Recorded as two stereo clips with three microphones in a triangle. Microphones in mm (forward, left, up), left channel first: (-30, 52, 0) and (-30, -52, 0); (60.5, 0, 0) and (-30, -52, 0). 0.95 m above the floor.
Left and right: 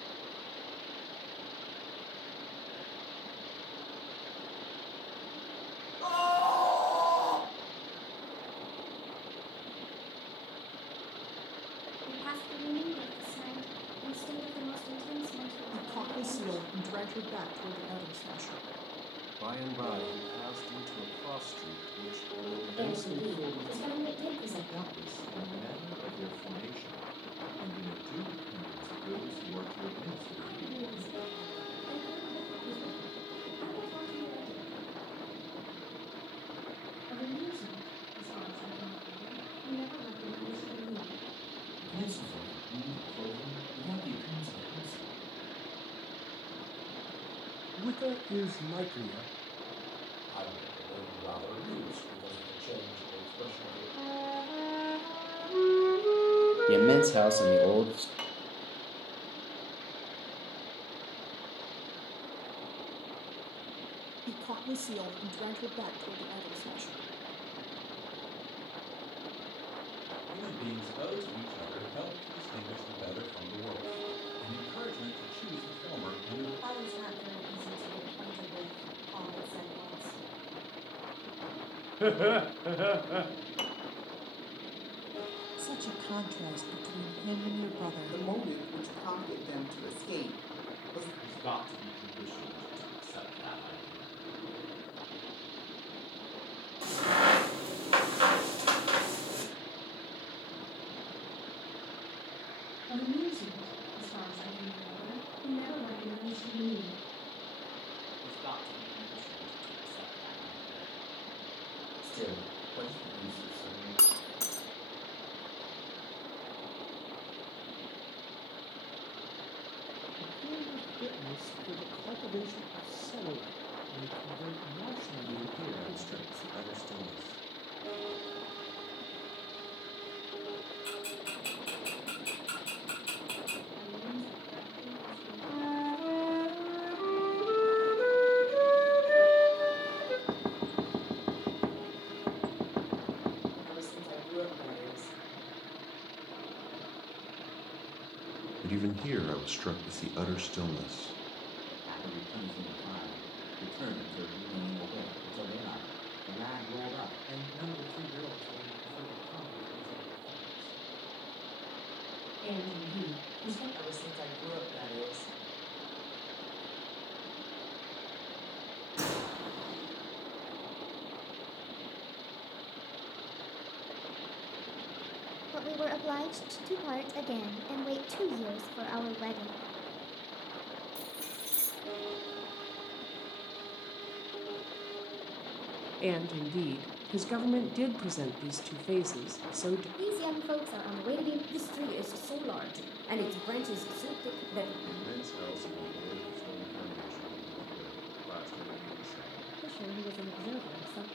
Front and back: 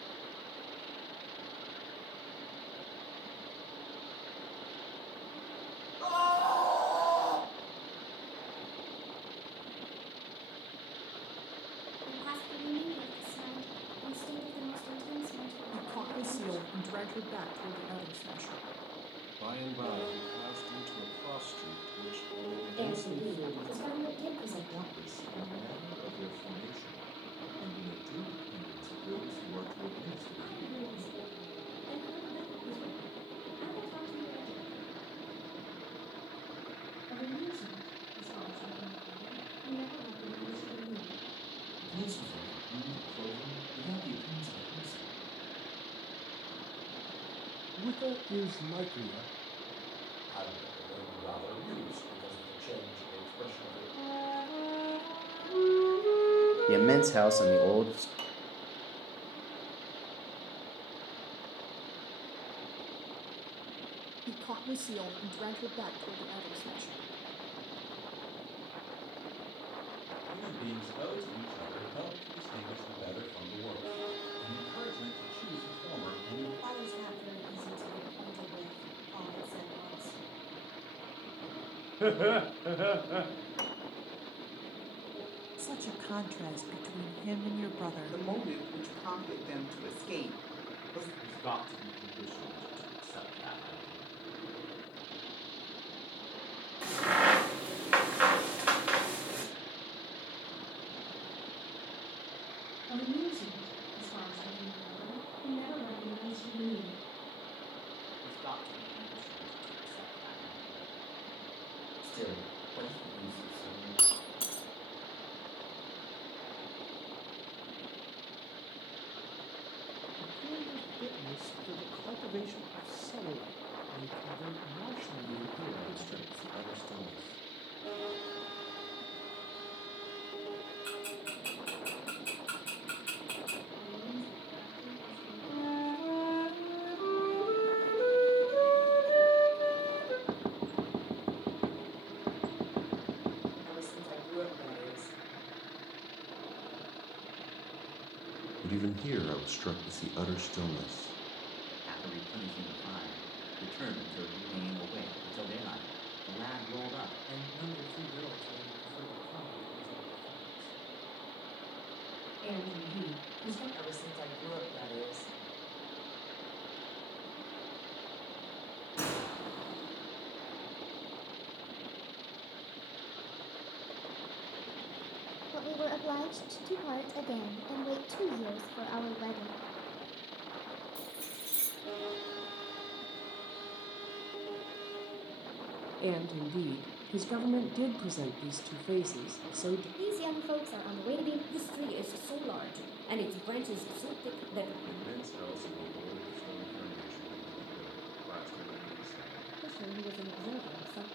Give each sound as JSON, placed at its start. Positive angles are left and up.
{"t": 6.0, "sound": "a scream", "azimuth_deg": 85, "distance_m": 4.0}
{"t": 12.1, "sound": "a woman speaking", "azimuth_deg": 170, "distance_m": 1.9}
{"t": 15.7, "sound": "a woman speaking", "azimuth_deg": -105, "distance_m": 0.9}
{"t": 19.4, "sound": "a man speaking", "azimuth_deg": -145, "distance_m": 1.0}
{"t": 22.8, "sound": "a woman speaking", "azimuth_deg": -105, "distance_m": 3.5}
{"t": 24.7, "sound": "a man speaking", "azimuth_deg": 165, "distance_m": 1.3}
{"t": 30.4, "sound": "a woman speaking", "azimuth_deg": 50, "distance_m": 3.0}
{"t": 37.1, "sound": "a woman speaking", "azimuth_deg": 40, "distance_m": 1.6}
{"t": 41.8, "sound": "a man speaking", "azimuth_deg": -165, "distance_m": 4.5}
{"t": 47.8, "sound": "a man speaking", "azimuth_deg": -140, "distance_m": 0.7}
{"t": 50.3, "sound": "a man speaking", "azimuth_deg": 90, "distance_m": 3.5}
{"t": 53.9, "sound": "a flute", "azimuth_deg": 10, "distance_m": 1.5}
{"t": 56.7, "sound": "a man speaking", "azimuth_deg": -90, "distance_m": 0.8}
{"t": 58.2, "sound": "a piano", "azimuth_deg": -170, "distance_m": 1.0}
{"t": 64.3, "sound": "a woman speaking", "azimuth_deg": -105, "distance_m": 0.8}
{"t": 70.3, "sound": "a man speaking", "azimuth_deg": 65, "distance_m": 4.0}
{"t": 76.6, "sound": "a woman speaking", "azimuth_deg": -170, "distance_m": 4.0}
{"t": 82.0, "sound": "laughter", "azimuth_deg": -130, "distance_m": 0.9}
{"t": 83.6, "sound": "a piano", "azimuth_deg": 85, "distance_m": 0.6}
{"t": 85.6, "sound": "a woman speaking", "azimuth_deg": -85, "distance_m": 0.6}
{"t": 88.1, "sound": "a woman speaking", "azimuth_deg": 130, "distance_m": 1.4}
{"t": 91.2, "sound": "a man speaking", "azimuth_deg": 95, "distance_m": 3.0}
{"t": 96.8, "sound": "a crack", "azimuth_deg": -75, "distance_m": 1.7}
{"t": 102.9, "sound": "a woman speaking", "azimuth_deg": 80, "distance_m": 2.0}
{"t": 108.2, "sound": "a man speaking", "azimuth_deg": -110, "distance_m": 1.9}
{"t": 112.0, "sound": "a man speaking", "azimuth_deg": 100, "distance_m": 4.5}
{"t": 114.0, "sound": "breaking glass", "azimuth_deg": 35, "distance_m": 0.6}
{"t": 120.2, "sound": "a man speaking", "azimuth_deg": 125, "distance_m": 0.7}
{"t": 125.2, "sound": "a man speaking", "azimuth_deg": -135, "distance_m": 1.1}
{"t": 130.8, "sound": "ticking", "azimuth_deg": 100, "distance_m": 3.5}
{"t": 133.7, "sound": "a woman speaking", "azimuth_deg": -175, "distance_m": 4.5}
{"t": 135.5, "sound": "a flute", "azimuth_deg": 5, "distance_m": 1.8}
{"t": 140.3, "sound": "knocking", "azimuth_deg": -140, "distance_m": 0.6}
{"t": 143.7, "sound": "a woman speaking", "azimuth_deg": 145, "distance_m": 2.5}
{"t": 148.6, "sound": "a man speaking", "azimuth_deg": -10, "distance_m": 1.0}
{"t": 151.9, "sound": "a man speaking", "azimuth_deg": -60, "distance_m": 2.0}
{"t": 157.3, "sound": "a man speaking", "azimuth_deg": -10, "distance_m": 1.5}
{"t": 162.4, "sound": "a woman speaking", "azimuth_deg": 100, "distance_m": 5.0}
{"t": 163.8, "sound": "a woman speaking", "azimuth_deg": -30, "distance_m": 1.6}
{"t": 169.0, "sound": "a gunshot", "azimuth_deg": -35, "distance_m": 1.5}
{"t": 175.5, "sound": "a woman speaking", "azimuth_deg": 0, "distance_m": 0.6}
{"t": 180.9, "sound": "keys jangling", "azimuth_deg": 95, "distance_m": 4.5}
{"t": 186.0, "sound": "a woman speaking", "azimuth_deg": -175, "distance_m": 0.7}
{"t": 190.0, "sound": "a woman speaking", "azimuth_deg": -130, "distance_m": 0.9}
{"t": 191.5, "sound": "a woman speaking", "azimuth_deg": -140, "distance_m": 1.1}
{"t": 194.8, "sound": "a man speaking", "azimuth_deg": 150, "distance_m": 1.3}
{"t": 199.6, "sound": "a woman speaking", "azimuth_deg": 175, "distance_m": 0.7}